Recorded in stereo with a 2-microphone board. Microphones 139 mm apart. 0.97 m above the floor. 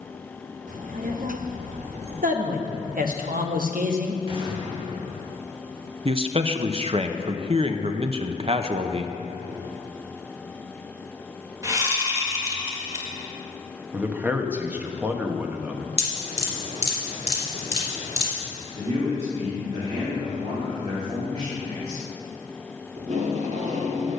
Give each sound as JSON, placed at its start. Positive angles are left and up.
{"t": 0.7, "sound": "a child speaking", "side_deg": -70, "distance_m": 1.1}
{"t": 2.2, "sound": "a man speaking", "side_deg": -80, "distance_m": 1.1}
{"t": 4.3, "sound": "an explosion", "side_deg": -40, "distance_m": 2.0}
{"t": 6.0, "sound": "a man speaking", "side_deg": -45, "distance_m": 0.6}
{"t": 11.6, "sound": "a whoosh", "side_deg": -25, "distance_m": 1.8}
{"t": 13.9, "sound": "a man speaking", "side_deg": -10, "distance_m": 0.9}
{"t": 16.0, "sound": "dripping", "side_deg": -45, "distance_m": 3.0}
{"t": 18.8, "sound": "a man speaking", "side_deg": -50, "distance_m": 3.0}
{"t": 23.0, "sound": "tape being pulled", "side_deg": -60, "distance_m": 1.5}